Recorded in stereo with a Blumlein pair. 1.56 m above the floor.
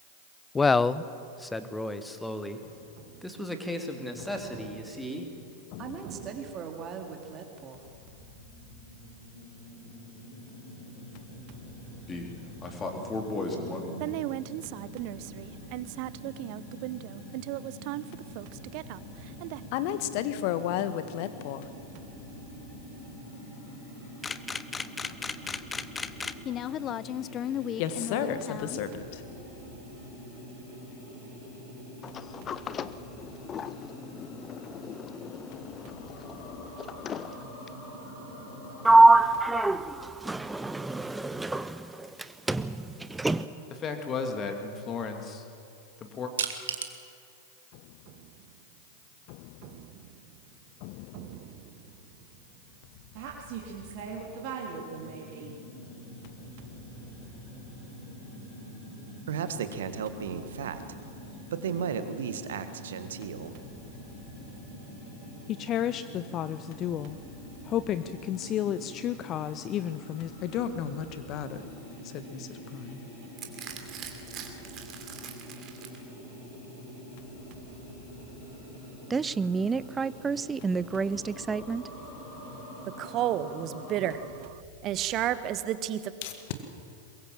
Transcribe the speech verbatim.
Well, said Roy slowly, this was a case of necessity, you see. I might study for a while with Leadpool. B, I fought four boys in one. Then they went inside the nursery and sat looking out the window until it was time for the folks to get up, and then I might study for a while with Leadpool. He now had lodgings during the week. Yes, in sir, said the servant. Doors closing. The fact was that in Florence, the poor... Perhaps you can say what the value of them may be. Perhaps they can't help being fat, but they might at least act genteel. He cherished the thought of the duel, hoping to conceal its true cause even from his... I don't know much about it, said Missus Prime. Does she mean it? Cried Percy in the greatest excitement. The cold was bitter, as sharp as the teeth of...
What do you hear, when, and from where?
0.6 s a man speaking: 15° left, 0.7 m; by 5.3 s straight ahead, 3.5 m
5.8 s a woman speaking: 30° right, 3 m
12.1 s a man speaking: 20° left, 4 m
14.0 s a woman speaking: 45° right, 0.8 m
19.7 s a woman speaking: 45° left, 1.4 m
24.2 s a camera shutter: 15° left, 0.7 m
26.4 s a woman speaking: 30° left, 0.8 m
27.8 s a woman speaking: 45° left, 1.7 m
32.0 s a sliding door: 25° left, 0.8 m
38.9 s a sliding door: 5° right, 0.7 m
43.7 s a man speaking: 25° left, 2.5 m
46.4 s crushing: 65° right, 1.8 m
53.1 s a woman speaking: 45° right, 3 m
59.3 s a man speaking: 60° right, 1.6 m
65.5 s a woman speaking: 30° left, 0.6 m
70.4 s a woman speaking: 35° left, 1.6 m
73.4 s crushing: 35° right, 2.5 m
79.1 s a woman speaking: 15° right, 0.5 m
82.9 s a woman speaking: 35° right, 1.1 m
86.2 s tape being pulled: 50° left, 1.8 m